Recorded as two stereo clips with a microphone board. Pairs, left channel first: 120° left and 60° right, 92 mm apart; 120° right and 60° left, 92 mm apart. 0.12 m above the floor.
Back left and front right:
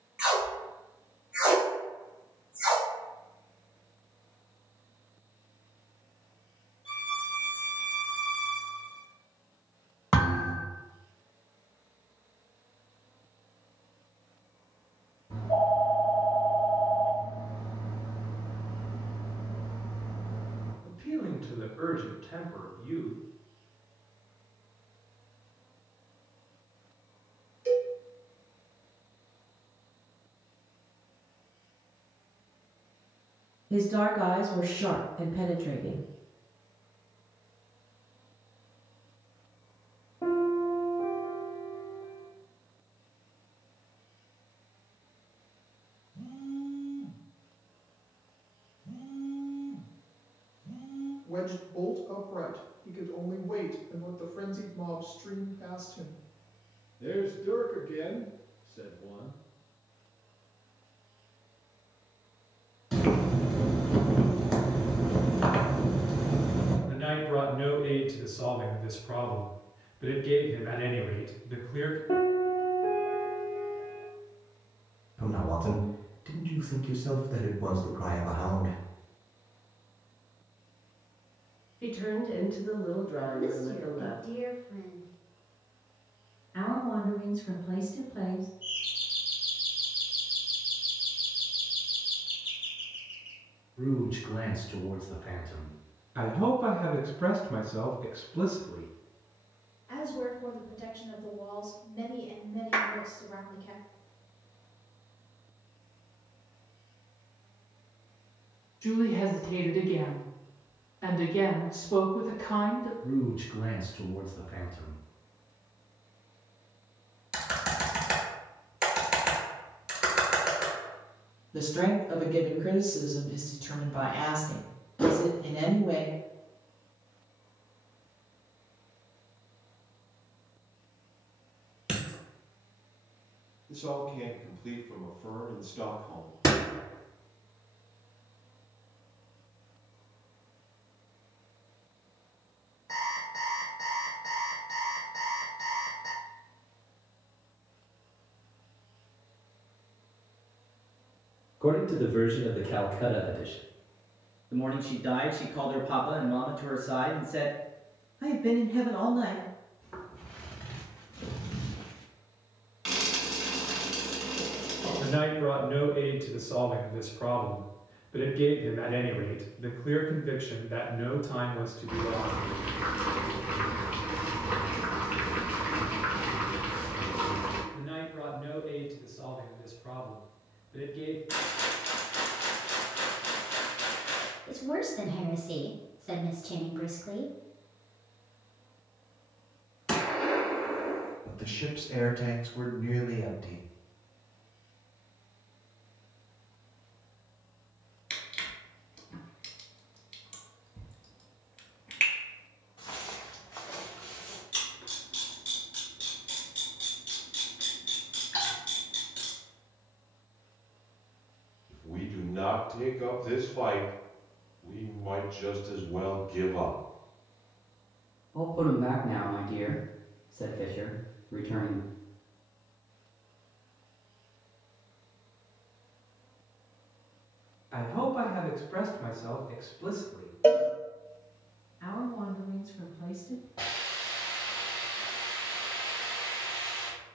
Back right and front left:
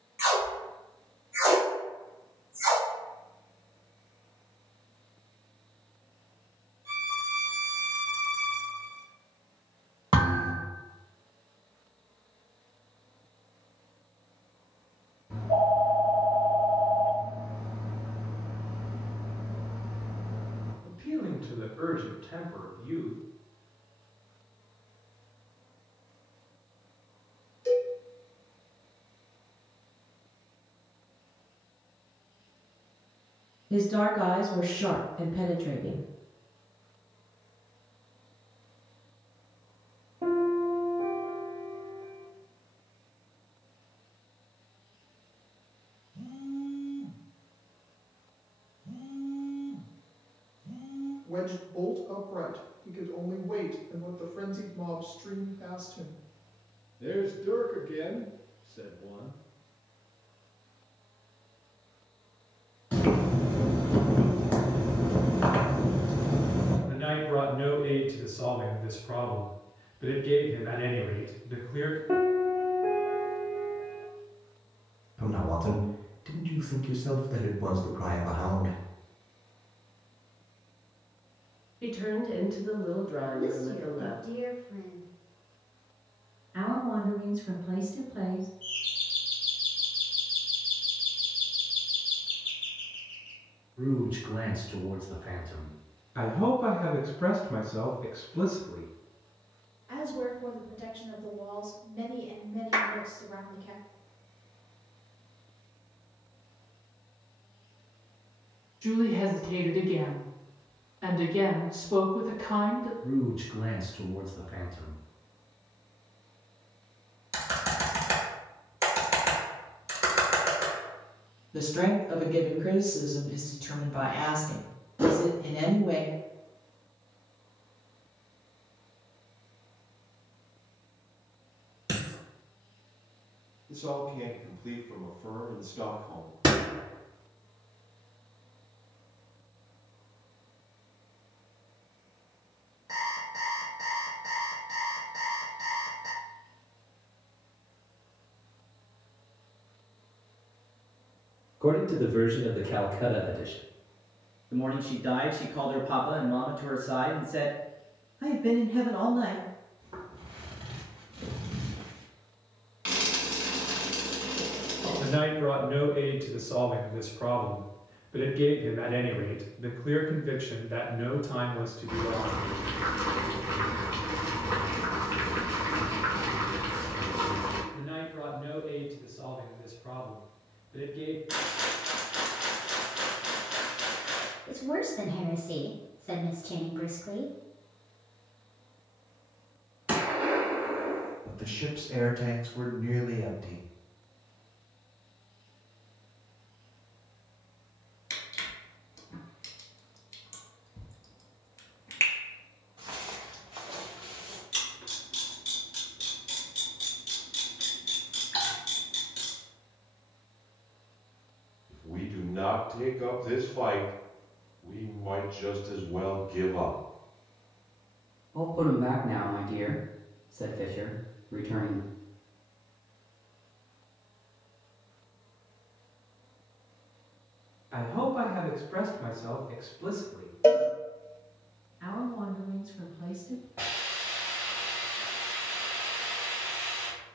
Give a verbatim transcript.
appealing to the urgent temper of youth. His dark eyes were sharp and penetrating. Wedged bolt upright, he could only wait and let the frenzied mob stream past him. "There's Dirk again," said one. The night brought no aid to the solving of this problem, but it gave him, at any rate, the clear... Come now, Watson. Didn't you think yourself that it was the cry of a hound? He turned into the little drawing room at the left. Dear friend. Our wanderings from place to place. Rouge glanced towards the phantom. I hope I have expressed myself explicitly. As were for the protection of the walls, many and many nooks surround the castle. Julie hesitated again, and again spoke with a kind of... Rouge glanced towards the phantom. The strength of a given criticism is determined by asking, is it in any way... This all came complete from a firm in Stockholm. According to the version of the Calcutta edition. The morning she died, she called her papa and mama to her side and said, "I have been in heaven all night." The night brought no aid to the solving of this problem, but it gave him, at any rate, the clear conviction that no time was to be lost. The night brought no aid to the solving of this problem, but it gave... "It's worse than heresy," said Miss Channing briskly. But the ship's air tanks were nearly empty. If we do not take up this fight, we might just as well give up. "I'll put him back now, my dear," said Fisher, returning. I hope I have expressed myself explicitly. Our wanderings from place to...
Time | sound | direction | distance
0.2 | tape being pulled | 15° left | 0.9 m
6.8 | a violin | 115° left | 1.0 m
10.1 | a thud | 35° left | 1.4 m
15.3 | a phone ringing | 145° left | 1.0 m
20.8 | a man speaking | 20° left | 1.5 m
27.6 | a cowbell | 95° right | 1.3 m
33.7 | a woman speaking | 45° right | 1.6 m
40.2 | a piano | 70° left | 0.5 m
46.1 | a phone buzzing | 110° left | 1.5 m
51.2 | a woman speaking | 140° left | 1.5 m
57.0 | a man speaking | 155° left | 1.3 m
62.9 | boiling | 155° right | 0.9 m
66.9 | a man speaking | 155° right | 1.2 m
72.1 | a piano | 120° left | 0.7 m
75.2 | a man speaking | 15° right | 1.4 m
81.8 | a woman speaking | 155° left | 1.1 m
83.3 | a woman speaking | 50° left | 1.6 m
86.5 | a woman speaking | 100° left | 1.2 m
88.6 | a doorbell | 85° right | 1.7 m
93.8 | a man speaking | 75° left | 1.3 m
96.2 | a man speaking | 70° right | 1.5 m
99.9 | a woman speaking | 105° left | 2.0 m
102.7 | a clap | 65° left | 1.8 m
108.8 | a woman speaking | 90° left | 1.9 m
113.0 | a man speaking | 160° left | 1.2 m
117.3 | typing on a keyboard | 20° left | 0.9 m
121.5 | a woman speaking | 15° right | 1.2 m
125.0 | a whoosh | 70° left | 0.6 m
131.9 | a dropped coin | 20° left | 0.8 m
133.7 | a man speaking | 25° left | 1.6 m
136.4 | a door slam | 75° left | 2.0 m
142.9 | an alarm clock | 85° left | 1.2 m
151.6 | a man speaking | 75° left | 1.7 m
154.5 | a man speaking | 5° left | 1.4 m
159.8 | footsteps | 35° left | 1.3 m
162.8 | frying | 25° left | 1.3 m
165.0 | a man speaking | 90° left | 1.2 m
171.9 | boiling | 10° left | 0.7 m
177.7 | a man speaking | 155° right | 1.1 m
181.3 | a rattle | 130° left | 0.8 m
184.5 | a woman speaking | 140° right | 1.3 m
189.9 | a gunshot | 50° left | 0.7 m
191.2 | a man speaking | 70° left | 1.8 m
198.1 | crushing | 170° right | 0.8 m
202.8 | footsteps | 95° left | 0.6 m
204.5 | a camera shutter | 160° left | 1.5 m
208.3 | a splash | 170° left | 1.3 m
211.7 | a man speaking | 20° left | 1.6 m
218.3 | a man speaking | 100° left | 1.8 m
227.7 | a man speaking | 90° left | 1.7 m
230.4 | a cowbell | straight behind | 0.5 m
231.8 | a woman speaking | 125° left | 1.2 m
233.6 | a hiss | 115° left | 1.7 m